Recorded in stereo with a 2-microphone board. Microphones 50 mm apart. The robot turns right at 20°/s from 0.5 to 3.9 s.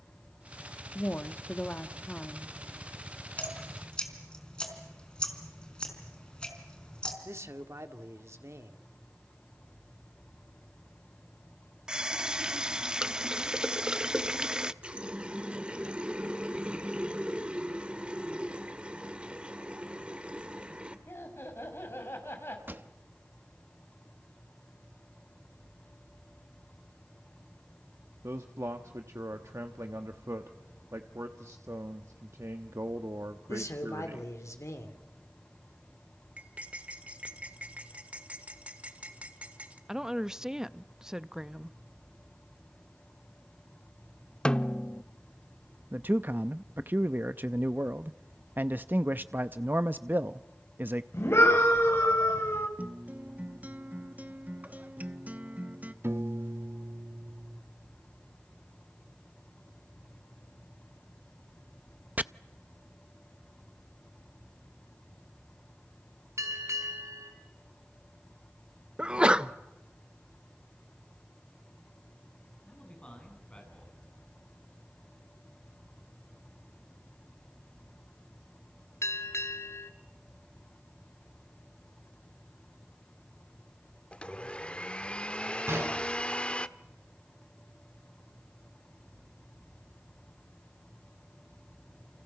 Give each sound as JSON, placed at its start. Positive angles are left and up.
{"t": 0.9, "sound": "a woman speaking", "azimuth_deg": 130, "distance_m": 1.4}
{"t": 3.4, "sound": "dripping", "side_deg": 25, "distance_m": 4.5}
{"t": 7.2, "sound": "a man speaking", "side_deg": -60, "distance_m": 2.0}
{"t": 11.9, "sound": "a running tap", "side_deg": -15, "distance_m": 0.7}
{"t": 14.8, "sound": "a running tap", "side_deg": -20, "distance_m": 1.5}
{"t": 21.1, "sound": "laughter", "side_deg": 50, "distance_m": 6.0}
{"t": 22.7, "sound": "a pop", "side_deg": -40, "distance_m": 1.2}
{"t": 28.2, "sound": "a man speaking", "side_deg": -65, "distance_m": 1.3}
{"t": 33.5, "sound": "a man speaking", "side_deg": 70, "distance_m": 3.0}
{"t": 36.4, "sound": "cutlery clinking", "side_deg": -25, "distance_m": 1.8}
{"t": 39.9, "sound": "a woman speaking", "side_deg": -10, "distance_m": 0.8}
{"t": 44.5, "sound": "a snare drum", "side_deg": 15, "distance_m": 0.5}
{"t": 45.9, "sound": "a man speaking", "side_deg": -40, "distance_m": 0.6}
{"t": 51.1, "sound": "a scream", "side_deg": 55, "distance_m": 5.0}
{"t": 52.8, "sound": "a guitar", "side_deg": -30, "distance_m": 1.0}
{"t": 56.0, "sound": "a piano", "side_deg": -50, "distance_m": 0.5}
{"t": 62.2, "sound": "chopping", "side_deg": -30, "distance_m": 0.5}
{"t": 66.4, "sound": "a bell", "side_deg": -75, "distance_m": 7.5}
{"t": 69.0, "sound": "a sneeze", "side_deg": -15, "distance_m": 0.7}
{"t": 72.7, "sound": "a man speaking", "side_deg": 20, "distance_m": 8.0}
{"t": 79.0, "sound": "a bell", "side_deg": 55, "distance_m": 1.7}
{"t": 84.1, "sound": "a blender", "side_deg": 20, "distance_m": 0.8}
{"t": 85.7, "sound": "knocking", "side_deg": -55, "distance_m": 7.0}